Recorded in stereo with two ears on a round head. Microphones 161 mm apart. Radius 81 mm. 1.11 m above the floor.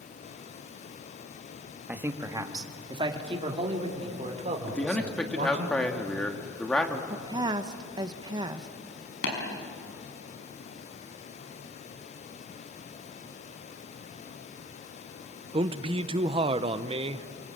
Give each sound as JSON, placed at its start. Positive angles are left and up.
{"t": 1.9, "sound": "a man speaking", "side_deg": -10, "distance_m": 1.6}
{"t": 4.7, "sound": "a man speaking", "side_deg": 5, "distance_m": 1.9}
{"t": 7.1, "sound": "a woman speaking", "side_deg": -25, "distance_m": 1.3}
{"t": 9.2, "sound": "tapping", "side_deg": 65, "distance_m": 6.0}
{"t": 15.5, "sound": "a man speaking", "side_deg": -30, "distance_m": 0.7}